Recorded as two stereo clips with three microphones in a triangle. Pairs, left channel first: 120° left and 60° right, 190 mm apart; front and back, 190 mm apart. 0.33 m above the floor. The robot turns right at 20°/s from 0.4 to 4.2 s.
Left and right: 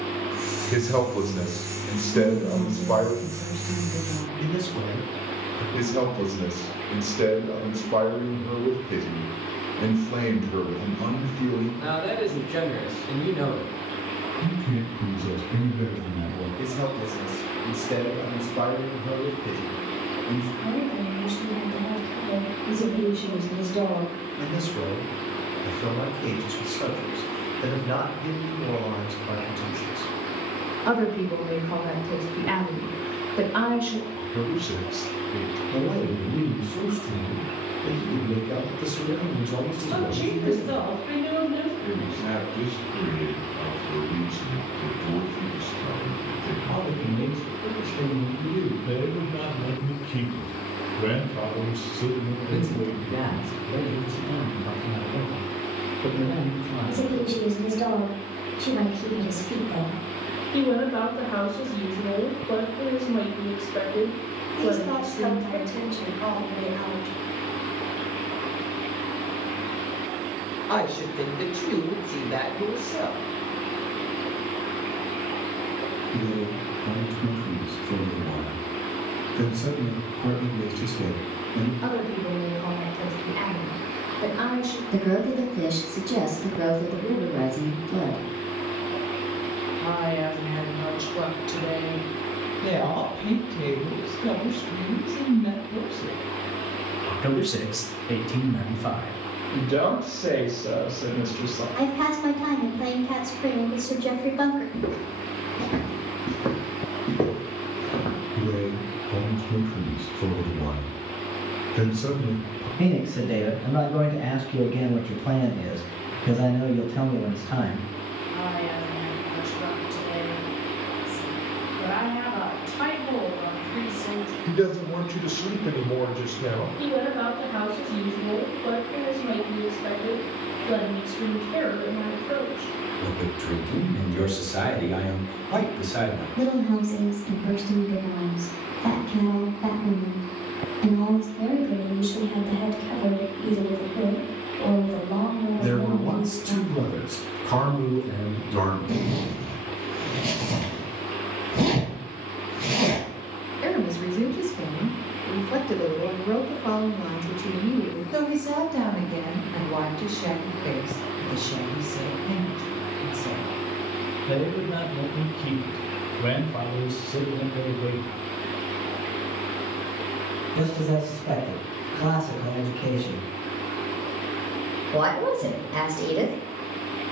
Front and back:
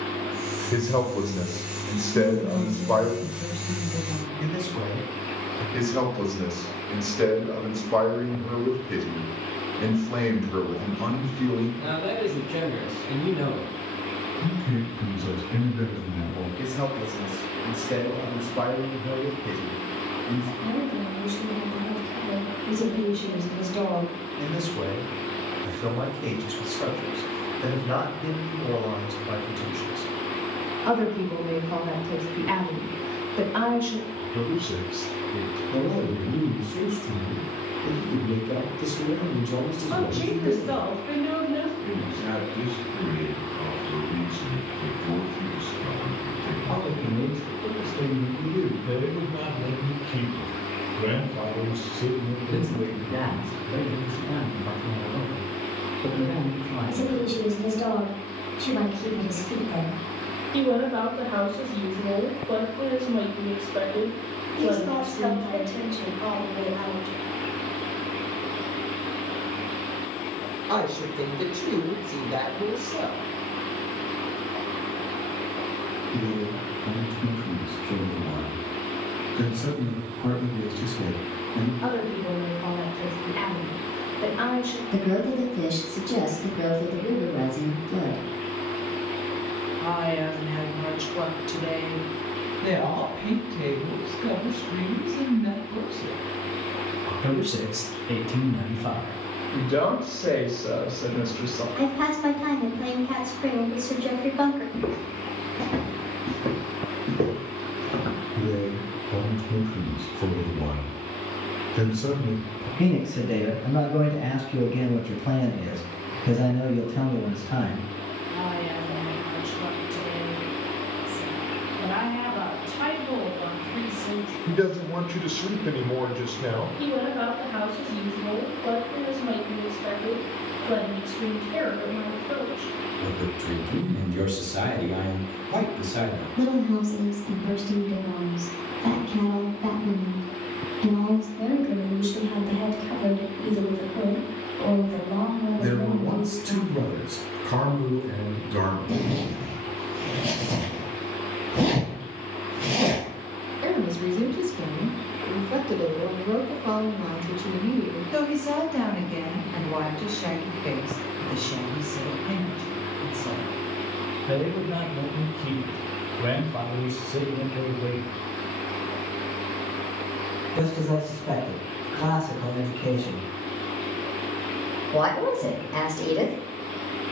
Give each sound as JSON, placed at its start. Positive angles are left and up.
{"t": 0.7, "sound": "a man speaking", "azimuth_deg": 25, "distance_m": 0.9}
{"t": 2.1, "sound": "a woman speaking", "azimuth_deg": 170, "distance_m": 1.3}
{"t": 4.4, "sound": "a man speaking", "azimuth_deg": -115, "distance_m": 2.5}
{"t": 5.7, "sound": "a man speaking", "azimuth_deg": -85, "distance_m": 1.1}
{"t": 11.8, "sound": "a man speaking", "azimuth_deg": -155, "distance_m": 1.5}
{"t": 14.4, "sound": "a man speaking", "azimuth_deg": -95, "distance_m": 2.0}
{"t": 16.6, "sound": "a man speaking", "azimuth_deg": -95, "distance_m": 1.9}
{"t": 20.6, "sound": "a woman speaking", "azimuth_deg": -125, "distance_m": 2.5}
{"t": 22.7, "sound": "a woman speaking", "azimuth_deg": -90, "distance_m": 1.9}
{"t": 24.4, "sound": "a man speaking", "azimuth_deg": -95, "distance_m": 1.4}
{"t": 30.9, "sound": "a woman speaking", "azimuth_deg": -125, "distance_m": 1.1}
{"t": 34.1, "sound": "a man speaking", "azimuth_deg": -155, "distance_m": 0.9}
{"t": 35.7, "sound": "a man speaking", "azimuth_deg": 20, "distance_m": 1.0}
{"t": 39.9, "sound": "a woman speaking", "azimuth_deg": -85, "distance_m": 1.1}
{"t": 41.8, "sound": "a man speaking", "azimuth_deg": -105, "distance_m": 2.5}
{"t": 46.7, "sound": "a man speaking", "azimuth_deg": -55, "distance_m": 1.8}
{"t": 48.9, "sound": "a man speaking", "azimuth_deg": 160, "distance_m": 1.6}
{"t": 52.5, "sound": "a man speaking", "azimuth_deg": -70, "distance_m": 1.2}
{"t": 56.9, "sound": "a woman speaking", "azimuth_deg": -50, "distance_m": 2.0}
{"t": 60.5, "sound": "a woman speaking", "azimuth_deg": 165, "distance_m": 0.9}
{"t": 64.6, "sound": "a woman speaking", "azimuth_deg": -120, "distance_m": 1.7}
{"t": 70.7, "sound": "a woman speaking", "azimuth_deg": -170, "distance_m": 0.9}
{"t": 76.1, "sound": "a man speaking", "azimuth_deg": -55, "distance_m": 1.4}
{"t": 81.8, "sound": "a woman speaking", "azimuth_deg": -55, "distance_m": 1.1}
{"t": 84.9, "sound": "a woman speaking", "azimuth_deg": -40, "distance_m": 1.6}
{"t": 89.8, "sound": "a woman speaking", "azimuth_deg": -80, "distance_m": 0.9}
{"t": 92.6, "sound": "a woman speaking", "azimuth_deg": 180, "distance_m": 2.5}
{"t": 97.1, "sound": "a man speaking", "azimuth_deg": -150, "distance_m": 1.3}
{"t": 99.5, "sound": "a woman speaking", "azimuth_deg": -50, "distance_m": 1.6}
{"t": 101.8, "sound": "a woman speaking", "azimuth_deg": -105, "distance_m": 1.4}
{"t": 104.7, "sound": "footsteps", "azimuth_deg": -85, "distance_m": 1.3}
{"t": 108.4, "sound": "a man speaking", "azimuth_deg": 45, "distance_m": 0.9}
{"t": 112.8, "sound": "a man speaking", "azimuth_deg": 20, "distance_m": 1.9}
{"t": 118.3, "sound": "a woman speaking", "azimuth_deg": -155, "distance_m": 1.7}
{"t": 124.5, "sound": "a man speaking", "azimuth_deg": 85, "distance_m": 0.9}
{"t": 126.8, "sound": "a woman speaking", "azimuth_deg": -120, "distance_m": 1.5}
{"t": 133.0, "sound": "a man speaking", "azimuth_deg": -145, "distance_m": 1.7}
{"t": 136.4, "sound": "a woman speaking", "azimuth_deg": -135, "distance_m": 1.8}
{"t": 141.4, "sound": "a woman speaking", "azimuth_deg": -15, "distance_m": 1.8}
{"t": 145.6, "sound": "a man speaking", "azimuth_deg": 180, "distance_m": 2.0}
{"t": 148.9, "sound": "a zipper", "azimuth_deg": -100, "distance_m": 1.4}
{"t": 153.6, "sound": "a woman speaking", "azimuth_deg": 180, "distance_m": 0.9}
{"t": 158.1, "sound": "a woman speaking", "azimuth_deg": -75, "distance_m": 0.8}
{"t": 164.3, "sound": "a man speaking", "azimuth_deg": 125, "distance_m": 1.0}
{"t": 170.6, "sound": "a man speaking", "azimuth_deg": -80, "distance_m": 1.7}
{"t": 174.9, "sound": "a woman speaking", "azimuth_deg": -35, "distance_m": 0.9}